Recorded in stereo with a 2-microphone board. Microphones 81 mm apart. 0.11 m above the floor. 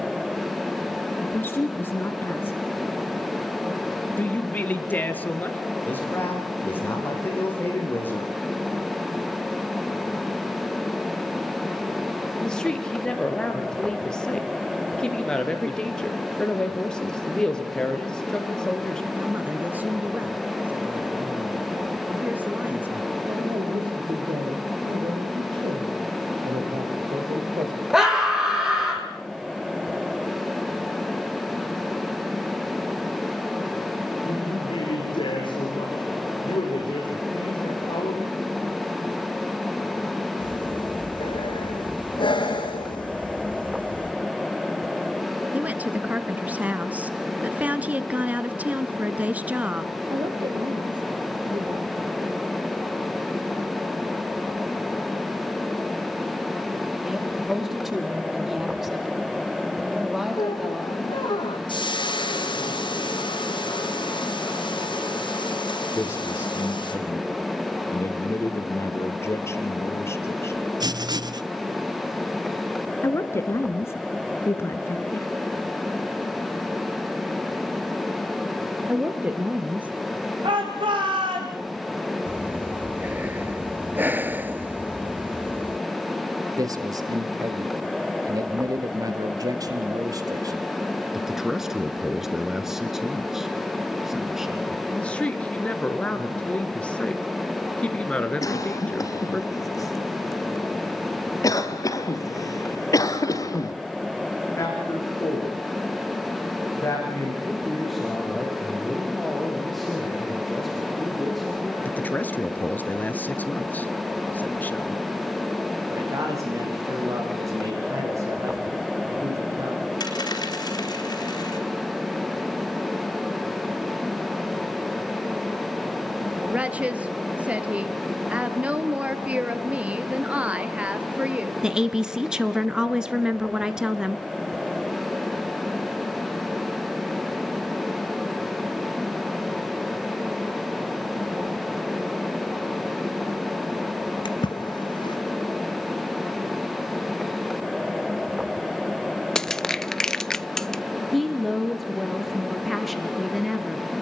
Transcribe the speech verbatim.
The question is not asked. Do you really dare so much? This frown is not like the ill-fated wizard. In the street, he never allowed him to leave his sight, keeping him out of every danger. Runaway horses, the wheels of carriages, drunken soldiers. Mother, you'll soon be well. Here's the lines. Oh, wouldn't be gay. To the carpenter's house, but found he had gone out of town for a day's job. He had proposed it to him, and he had accepted it. What a lively fellow. This is impregnable. He admitted of neither objection nor restriction. I worked at Ellen's, replied Frederick. I worked at Ellen's. Husband! This was impregnable, and admitted of neither objection nor restriction. At the terrestrial poles, they last six months, said Michelle. In the street, he never allowed him to leave his sight, keeping him out of every danger. Chapter four. That you quickly saw right in the little hollow in the sand just a few paces back. At the terrestrial poles, they last six months, said Michelle. What a goddess man sure love has made Hylas her husband, on whose account. Wretches, said he, have no more fear of me than I have for you. The A B C children always remember what I tell them. He loathed wealth more passionately than ever.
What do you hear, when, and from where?
1.2 s a woman speaking: 25° left (ahead or behind), 1.6 m
4.2 s a man speaking: 20° left (ahead or behind), 2.5 m
5.8 s a man speaking: 20° left (ahead or behind), 6 m
12.3 s a woman speaking: 10° left (ahead or behind), 2.5 m
19.1 s a man speaking: 20° right (ahead or behind), 1.8 m
23.3 s a man speaking: 70° right (ahead or behind), 7.5 m
27.9 s a scream: 5° right (ahead or behind), 5.5 m
34.2 s a man speaking: 75° left (ahead or behind), 9 m
40.4 s breathing: 75° left (ahead or behind), 5 m
45.5 s a woman speaking: 20° right (ahead or behind), 1.3 m
50.1 s a woman speaking: 65° right (ahead or behind), 4.5 m
57.0 s a man speaking: 5° right (ahead or behind), 4.5 m
60.4 s a squeak: 75° left (ahead or behind), 2.5 m
61.7 s frying: 75° left (ahead or behind), 4.5 m
66.0 s a man speaking: 30° left (ahead or behind), 2.5 m
70.8 s writing: 60° right (ahead or behind), 0.6 m
73.0 s a woman speaking: 30° left (ahead or behind), 1.7 m
78.9 s a woman speaking: 15° right (ahead or behind), 2 m
80.4 s a shout: 75° right (ahead or behind), 8.5 m
82.3 s breathing: 25° right (ahead or behind), 0.7 m
86.6 s a man speaking: 45° right (ahead or behind), 2 m
91.1 s a man speaking: 5° right (ahead or behind), 1.7 m
94.9 s a woman speaking: 15° left (ahead or behind), 1.6 m
98.4 s a cough: 45° left (ahead or behind), 2 m
104.6 s a man speaking: 35° left (ahead or behind), 8.5 m
107.4 s a man speaking: centre (ahead or behind), 4.5 m
111.8 s a man speaking: 20° left (ahead or behind), 1.4 m
115.9 s a man speaking: 40° right (ahead or behind), 10 m
120.0 s a dropped coin: 55° left (ahead or behind), 4 m
126.5 s a woman speaking: 15° right (ahead or behind), 1.7 m
131.6 s a woman speaking: 10° right (ahead or behind), 1.4 m
144.2 s a splash: 65° left (ahead or behind), 1.2 m
149.3 s crushing: 5° left (ahead or behind), 0.5 m
151.1 s a woman speaking: centre (ahead or behind), 2 m